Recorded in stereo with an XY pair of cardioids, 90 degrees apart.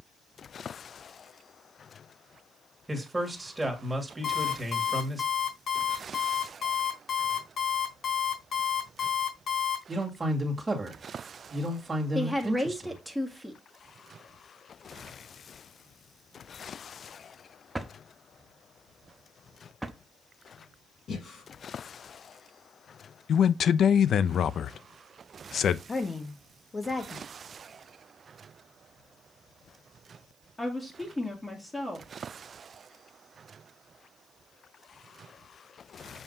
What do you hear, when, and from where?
2.9 s a man speaking: 15° right, 2.5 m
4.2 s an alarm clock: 55° left, 4 m
9.9 s a man speaking: 25° right, 2.5 m
12.2 s a woman speaking: straight ahead, 1.8 m
17.8 s a drawer: 15° right, 0.9 m
21.1 s breathing: 55° left, 5 m
23.3 s a man speaking: 65° left, 0.5 m
25.9 s a woman speaking: 30° left, 1.4 m
30.6 s a woman speaking: 15° left, 2 m